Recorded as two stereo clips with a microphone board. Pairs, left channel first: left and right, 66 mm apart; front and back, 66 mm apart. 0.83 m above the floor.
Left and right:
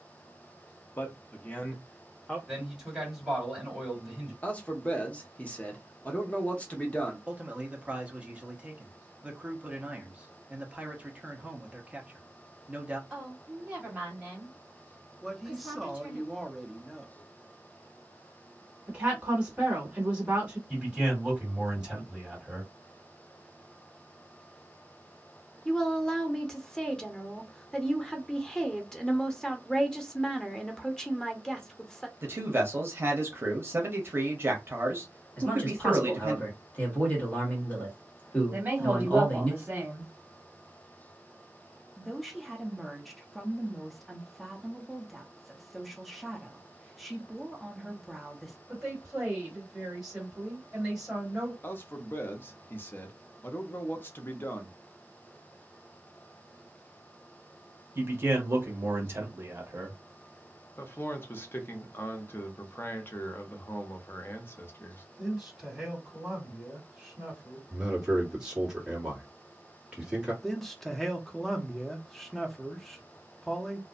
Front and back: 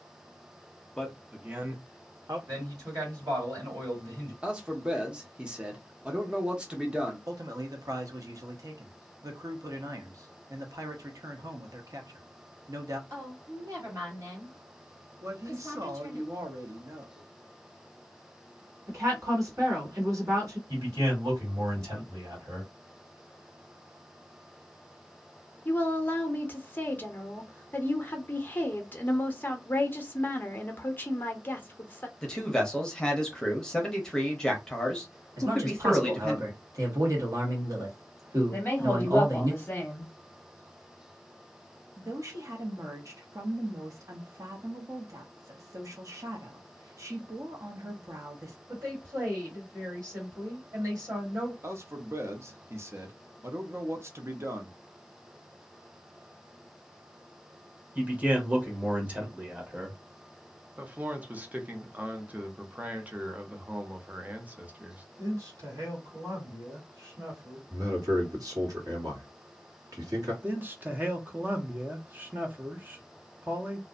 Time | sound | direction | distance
1.0 | a man speaking | 80° left | 0.5 m
2.5 | a man speaking | 170° right | 1.8 m
4.4 | a man speaking | 125° left | 0.7 m
7.3 | a man speaking | 160° right | 0.7 m
13.1 | a woman speaking | 155° right | 1.7 m
15.2 | a woman speaking | straight behind | 0.6 m
18.9 | a woman speaking | 160° right | 1.9 m
20.7 | a man speaking | 165° right | 1.8 m
25.6 | a woman speaking | 20° left | 0.5 m
32.2 | a man speaking | 70° right | 0.7 m
35.4 | a man speaking | 155° left | 1.1 m
38.5 | a woman speaking | 40° right | 0.8 m
42.0 | a woman speaking | straight behind | 0.7 m
48.7 | a woman speaking | 165° right | 1.8 m
51.6 | a man speaking | 145° left | 0.6 m
58.0 | a man speaking | 125° right | 1.0 m
60.8 | a man speaking | 125° left | 0.6 m
65.2 | a man speaking | 170° right | 1.9 m
67.7 | a man speaking | 170° right | 1.3 m
70.4 | a man speaking | 170° left | 0.6 m